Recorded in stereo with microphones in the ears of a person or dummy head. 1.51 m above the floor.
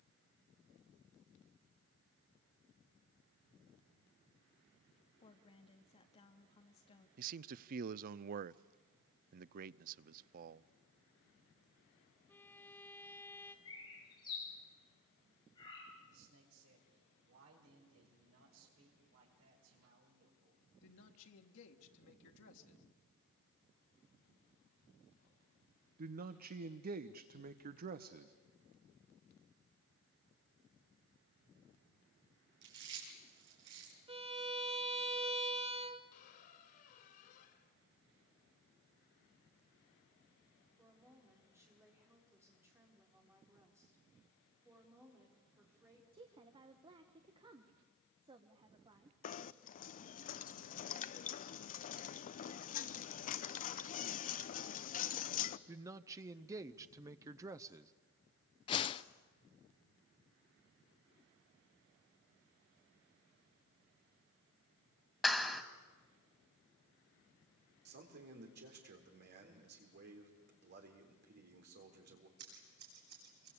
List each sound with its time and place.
5.2 s a woman speaking: 35° left (ahead or behind), 2.5 m
7.2 s a man speaking: 50° right (ahead or behind), 0.5 m
12.3 s a violin: 10° left (ahead or behind), 1.2 m
13.7 s a bird: 20° left (ahead or behind), 9.5 m
16.1 s a man speaking: 75° right (ahead or behind), 6 m
20.8 s a man speaking: 75° left (ahead or behind), 2 m
26.0 s a man speaking: 50° right (ahead or behind), 0.9 m
32.6 s chewing: 60° right (ahead or behind), 6 m
34.1 s a violin: 30° right (ahead or behind), 1.1 m
36.1 s a squeak: 50° left (ahead or behind), 2 m
40.8 s a woman speaking: 10° right (ahead or behind), 4.5 m
46.1 s a woman speaking: 25° right (ahead or behind), 1.4 m
49.2 s knocking: 45° left (ahead or behind), 0.6 m
55.7 s a man speaking: 20° right (ahead or behind), 0.5 m
58.7 s a whoosh: 30° left (ahead or behind), 0.6 m
65.2 s a clap: centre (ahead or behind), 1.7 m
67.8 s a man speaking: 55° right (ahead or behind), 4 m
72.4 s scissors: 55° right (ahead or behind), 9 m